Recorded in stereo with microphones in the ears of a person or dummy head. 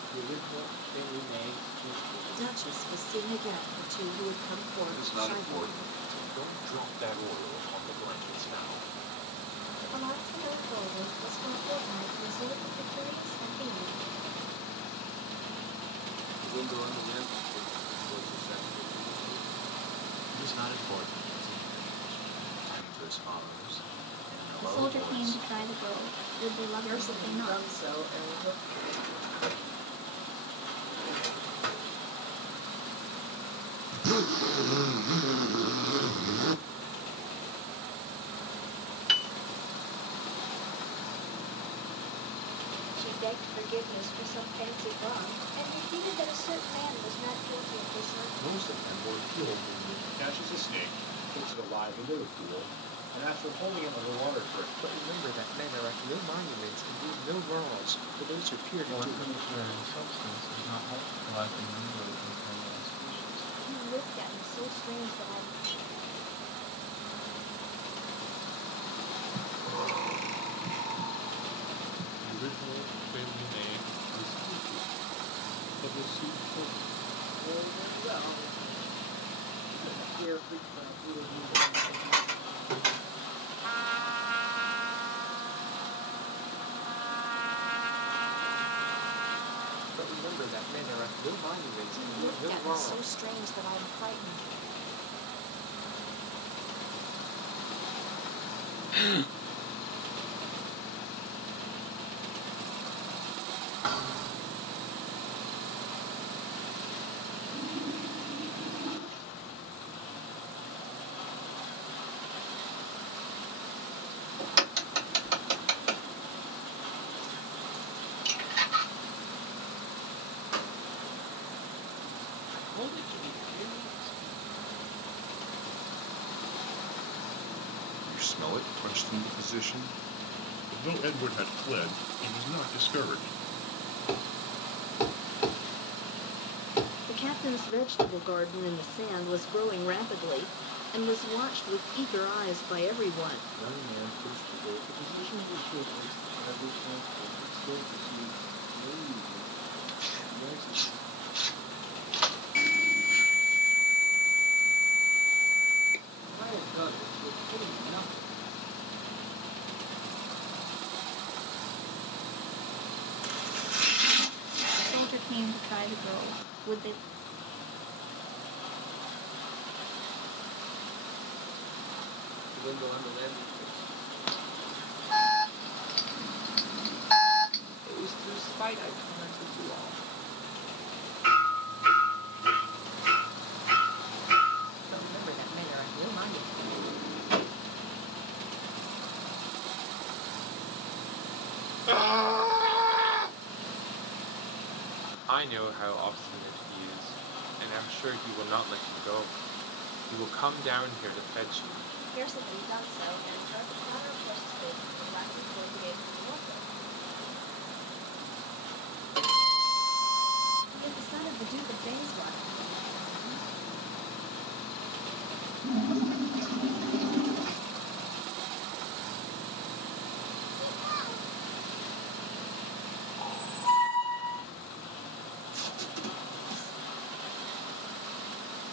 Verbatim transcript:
It's actually Sfaxina Gap, the two who had come forward. It's not important. Don't drop that oil on the blankets now. Alarm to go forward was for a fortnight to resort to victories and aid. The window on the lamp was the second. It is not important. Time to his followers. The soldier came to try the gold. Would they love it or would they not? So, She begged forgiveness for some fancied wrong, and repeated that a certain man was not guilty of her son. Most of them were killed when the nymph catches a snake, puts it alive into the pool, and after holding it underwater for it. But remember that men erect no monuments and leave no laurels for those who peered into it. One immaterial substance does not multiply the number of their lost species. He looked at me so strange that I... The original family name was Tucci, but was soon shortened. This is a queer freak for a Hulu movie. But remember that men erect no monuments and leave no laurels. He looked at me so strange that I am frightened. I hold it to be clearly expedient. You smell it? Questioned the physician. But though Edward had fled, he was not discouraged. The captain's vegetable garden in the sand was growing rapidly and was watched with eager eyes by everyone. The young man pushed the door. The position of the ship makes the casual transport that still proceeds very easy, but the access... I had done it to obtain nothing. The soldier came to try the girls. Would they... The window on the landing place was open. It was through spite I tormented you all. But remember that men erect no monument. I know how obstinate he is, and I'm sure he will not let you go. He will come down here to fetch you. Here's somebody done so, ere he brought the clatter of horses' hoofs and the rattling towards the gate from the northward. He is the son of the Duke of Bayswater, he added presently.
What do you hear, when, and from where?
0.1 s a man speaking: 80° right, 1.5 m; by 2.2 s 5° left (ahead or behind), 0.9 m
2.3 s a woman speaking: 55° right (ahead or behind), 1.6 m
4.9 s a man speaking: 50° right (ahead or behind), 1.5 m
6.3 s a man speaking: 85° right, 2.5 m
9.8 s a woman speaking: 30° right (ahead or behind), 1.4 m
16.4 s a man speaking: 60° right (ahead or behind), 1.3 m
20.3 s a man speaking: 75° right (ahead or behind), 2.5 m
24.6 s a woman speaking: 60° right (ahead or behind), 0.6 m
26.8 s a woman speaking: 40° right (ahead or behind), 1.1 m
28.6 s a drawer: 45° right (ahead or behind), 1.1 m
33.9 s a zipper: 80° right, 0.8 m
39.1 s a piano: 5° left (ahead or behind), 0.5 m
43.0 s a woman speaking: 75° right (ahead or behind), 2.5 m
48.4 s a man speaking: 55° right (ahead or behind), 2 m
50.1 s a man speaking: 75° right (ahead or behind), 2.5 m
54.8 s a man speaking: 40° right (ahead or behind), 0.5 m
58.9 s a man speaking: 5° left (ahead or behind), 1.5 m
63.7 s a woman speaking: 5° left (ahead or behind), 1.0 m
65.6 s a clink: 70° right (ahead or behind), 2.5 m
69.3 s breathing: 45° right (ahead or behind), 0.8 m
72.2 s a man speaking: 55° left (ahead or behind), 0.6 m
77.3 s a woman speaking: 80° right, 1.9 m
81.2 s dishes clattering: 45° right (ahead or behind), 1.8 m
83.6 s a trumpet: 75° right (ahead or behind), 3 m
90.0 s a man speaking: 65° right (ahead or behind), 1.7 m
92.0 s a woman speaking: 85° right, 0.7 m
98.9 s a gasp: 45° left (ahead or behind), 0.5 m
103.8 s a thud: 70° right (ahead or behind), 3 m
107.5 s a splash: 45° right (ahead or behind), 1.3 m
114.4 s a crack: 65° right (ahead or behind), 2.5 m
120.5 s a gunshot: 70° right (ahead or behind), 1.8 m
122.5 s a man speaking: 55° right (ahead or behind), 0.9 m
128.1 s a man speaking: 55° right (ahead or behind), 0.5 m
130.7 s a man speaking: 35° left (ahead or behind), 0.7 m
134.1 s a thud: 10° left (ahead or behind), 1.2 m
137.1 s a woman speaking: 40° left (ahead or behind), 0.5 m
143.5 s a man speaking: 70° right (ahead or behind), 1.2 m
144.9 s a man speaking: 40° right (ahead or behind), 1.0 m
149.9 s tearing paper: centre (ahead or behind), 0.9 m
152.6 s an alarm: 45° left (ahead or behind), 0.5 m
156.3 s a man speaking: 80° right, 0.8 m
163.2 s chopping: 40° right (ahead or behind), 2.5 m
164.8 s a woman speaking: 55° right (ahead or behind), 0.5 m
172.6 s a man speaking: 50° right (ahead or behind), 1.9 m
174.3 s an alarm: 15° left (ahead or behind), 0.6 m
177.9 s a woman speaking: 5° right (ahead or behind), 1.1 m
181.2 s hammering: 55° right (ahead or behind), 2 m
184.9 s a man speaking: 75° right (ahead or behind), 1.1 m
186.6 s a sliding door: 55° right (ahead or behind), 2.5 m
191.9 s a scream: 20° right (ahead or behind), 1.4 m
195.3 s a man speaking: 75° right (ahead or behind), 0.7 m
202.2 s a woman speaking: 45° right (ahead or behind), 1.5 m
209.2 s a violin: 75° right (ahead or behind), 1.4 m
210.7 s a woman speaking: 40° right (ahead or behind), 0.6 m
215.6 s a splash: 70° right (ahead or behind), 1.5 m
220.6 s a child speaking: 70° right (ahead or behind), 1.9 m
223.2 s a squeak: 10° left (ahead or behind), 1.4 m
225.3 s tape being pulled: 75° right (ahead or behind), 1.8 m